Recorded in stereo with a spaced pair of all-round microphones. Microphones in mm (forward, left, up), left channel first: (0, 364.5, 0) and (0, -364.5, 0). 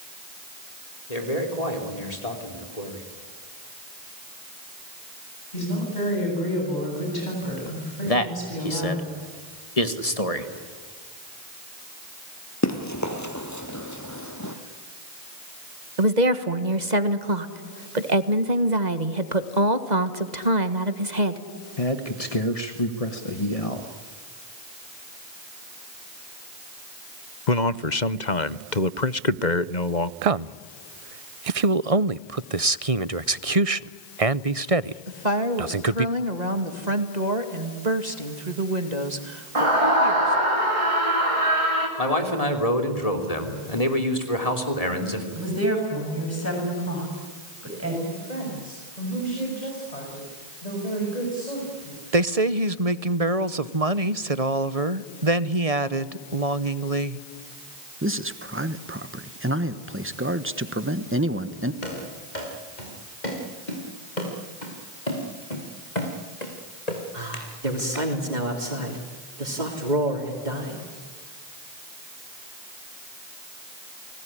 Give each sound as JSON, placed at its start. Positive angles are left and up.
{"t": 1.1, "sound": "a man speaking", "side_deg": 60, "distance_m": 4.5}
{"t": 5.5, "sound": "a woman speaking", "side_deg": 85, "distance_m": 10.0}
{"t": 8.1, "sound": "a man speaking", "side_deg": 55, "distance_m": 1.9}
{"t": 12.6, "sound": "running footsteps", "side_deg": 20, "distance_m": 1.7}
{"t": 16.0, "sound": "a woman speaking", "side_deg": -70, "distance_m": 1.7}
{"t": 21.8, "sound": "a man speaking", "side_deg": 50, "distance_m": 1.3}
{"t": 27.5, "sound": "a man speaking", "side_deg": 75, "distance_m": 0.7}
{"t": 30.2, "sound": "a man speaking", "side_deg": -55, "distance_m": 0.6}
{"t": 35.1, "sound": "a woman speaking", "side_deg": -65, "distance_m": 2.5}
{"t": 39.5, "sound": "a scream", "side_deg": -45, "distance_m": 2.5}
{"t": 42.0, "sound": "a man speaking", "side_deg": 55, "distance_m": 3.0}
{"t": 45.4, "sound": "a woman speaking", "side_deg": -20, "distance_m": 8.0}
{"t": 48.1, "sound": "a woman speaking", "side_deg": 60, "distance_m": 6.0}
{"t": 52.1, "sound": "a woman speaking", "side_deg": -55, "distance_m": 1.0}
{"t": 58.0, "sound": "a man speaking", "side_deg": -15, "distance_m": 1.2}
{"t": 61.8, "sound": "running footsteps", "side_deg": 80, "distance_m": 8.5}
{"t": 67.1, "sound": "a man speaking", "side_deg": -80, "distance_m": 3.5}